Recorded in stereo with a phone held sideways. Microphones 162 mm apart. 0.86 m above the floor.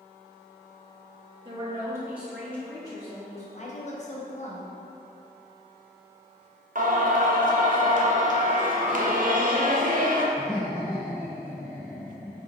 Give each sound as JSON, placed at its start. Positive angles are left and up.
{"t": 1.4, "sound": "a woman speaking", "side_deg": -35, "distance_m": 1.4}
{"t": 3.5, "sound": "a woman speaking", "side_deg": 45, "distance_m": 0.8}
{"t": 6.8, "sound": "singing", "side_deg": -55, "distance_m": 0.5}
{"t": 10.3, "sound": "laughter", "side_deg": 35, "distance_m": 1.9}